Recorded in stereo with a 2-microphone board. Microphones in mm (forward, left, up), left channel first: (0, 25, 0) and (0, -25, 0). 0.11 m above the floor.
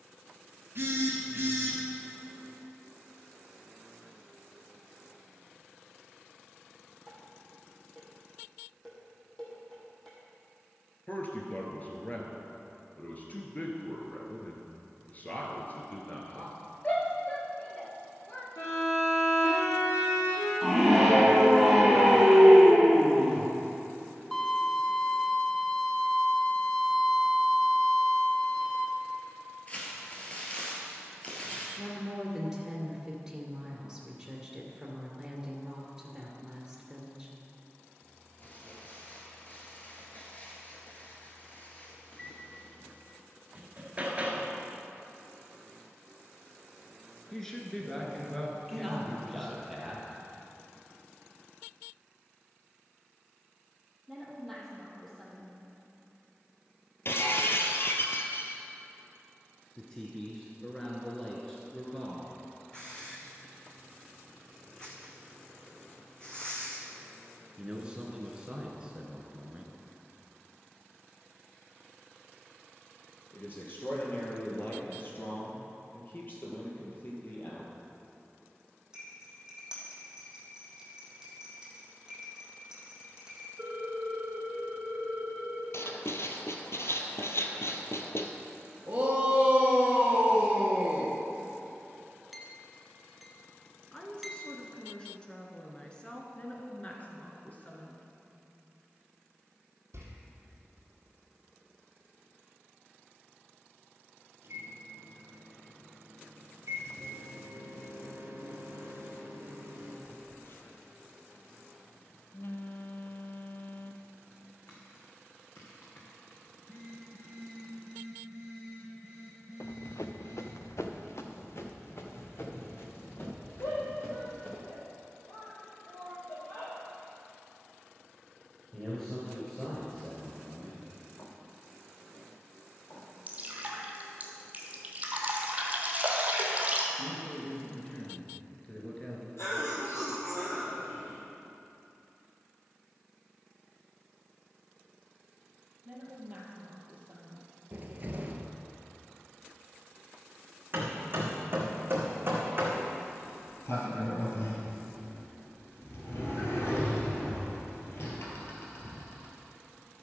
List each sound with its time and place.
0.8 s a phone buzzing: 45° right (ahead or behind), 2 m
7.1 s dishes clattering: 10° left (ahead or behind), 3 m
11.1 s a man speaking: 35° left (ahead or behind), 1.7 m
16.8 s a shout: 35° left (ahead or behind), 2.5 m
18.6 s a violin: 80° left, 3.5 m
20.6 s a scream: 5° right (ahead or behind), 2.5 m
24.3 s a violin: 10° left (ahead or behind), 1.4 m
29.7 s crumpling: 25° left (ahead or behind), 2 m
31.8 s a woman speaking: 10° right (ahead or behind), 1.8 m
38.0 s crumpling: 35° left (ahead or behind), 2 m
42.1 s a microwave: 10° left (ahead or behind), 1.1 m
43.5 s hammering: 30° right (ahead or behind), 1.4 m
47.3 s a man speaking: 10° left (ahead or behind), 1.7 m
48.7 s a man speaking: centre (ahead or behind), 2.5 m
54.1 s a woman speaking: 5° left (ahead or behind), 3.5 m
57.0 s breaking glass: 55° left (ahead or behind), 0.9 m
59.8 s a man speaking: 15° left (ahead or behind), 1.2 m
62.7 s a hiss: 20° left (ahead or behind), 1.7 m
67.6 s a man speaking: 20° right (ahead or behind), 1.4 m
73.3 s a man speaking: 45° left (ahead or behind), 2.5 m
78.9 s cutlery clinking: 15° right (ahead or behind), 2.5 m
83.6 s a ringtone: 40° right (ahead or behind), 2.5 m
85.7 s writing: 65° left (ahead or behind), 0.9 m
88.9 s a shout: 25° right (ahead or behind), 2 m
92.3 s a clink: centre (ahead or behind), 0.9 m
93.9 s a woman speaking: 20° left (ahead or behind), 1.3 m
96.3 s a woman speaking: 30° left (ahead or behind), 1.3 m
99.9 s a door slam: 60° right (ahead or behind), 2.5 m
104.4 s a microwave: 60° right (ahead or behind), 2 m
110.0 s a phone buzzing: 55° left (ahead or behind), 0.9 m
114.7 s tapping: 60° left (ahead or behind), 2.5 m
116.4 s a phone buzzing: 70° left (ahead or behind), 3.5 m
119.6 s running footsteps: 65° left (ahead or behind), 0.6 m; by 124.6 s 45° left (ahead or behind), 3 m
123.6 s a shout: 60° left (ahead or behind), 4 m
128.7 s a man speaking: 15° left (ahead or behind), 2.5 m
131.2 s footsteps: 60° left (ahead or behind), 1.9 m; by 133.1 s 90° left, 4 m
133.3 s dripping: 30° right (ahead or behind), 1.4 m
137.0 s a man speaking: 25° left (ahead or behind), 2 m
139.4 s a cough: 60° left (ahead or behind), 3.5 m
145.8 s a woman speaking: 35° right (ahead or behind), 2.5 m
147.7 s a cupboard door: 40° right (ahead or behind), 0.8 m
150.7 s hammering: 45° right (ahead or behind), 2 m
153.1 s a sliding door: 60° left (ahead or behind), 2 m
158.8 s breathing: 35° right (ahead or behind), 1.5 m